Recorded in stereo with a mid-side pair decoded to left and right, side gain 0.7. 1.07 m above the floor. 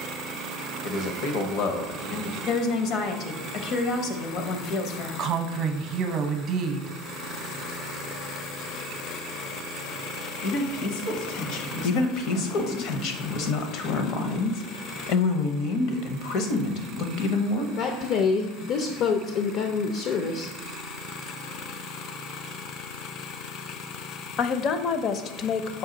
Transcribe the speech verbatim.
It is a fatal blow. There is an anxiety, a curiosity of what one feels for a conquering hero indeed. Even peaceful detention. Even peaceful detention was not to our minds. And when we named it imprisonment, it looked even more. Right today, this boat's in government service. I have done my best to make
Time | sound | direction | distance
0.8 | a man speaking | 55° left | 0.7 m
2.4 | a woman speaking | 55° left | 0.7 m
5.2 | a woman speaking | 50° right | 0.7 m
10.4 | a woman speaking | 70° left | 1.2 m
11.8 | a woman speaking | 60° left | 0.8 m
17.8 | a woman speaking | 55° left | 0.5 m
24.4 | a woman speaking | 45° left | 0.5 m